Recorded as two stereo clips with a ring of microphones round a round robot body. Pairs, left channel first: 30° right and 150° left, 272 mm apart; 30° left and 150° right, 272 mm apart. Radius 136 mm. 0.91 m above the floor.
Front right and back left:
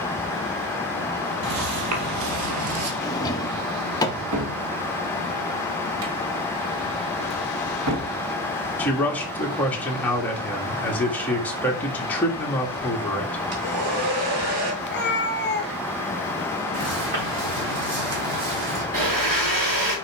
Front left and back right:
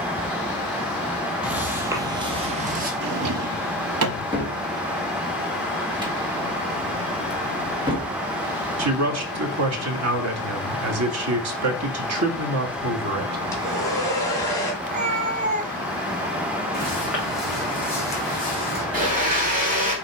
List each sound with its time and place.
1.4 s footsteps: 125° left, 1.8 m; by 2.9 s 160° left, 1.3 m
3.0 s a drawer: 110° right, 0.6 m
4.3 s a cupboard door: 135° left, 1.6 m
8.8 s a man speaking: 115° right, 1.4 m
13.5 s a hair dryer: 110° left, 2.5 m
14.8 s a cat meowing: 85° right, 0.6 m
16.7 s footsteps: 130° left, 3.5 m; by 18.8 s 100° left, 3.5 m
18.9 s a blender: 145° left, 2.5 m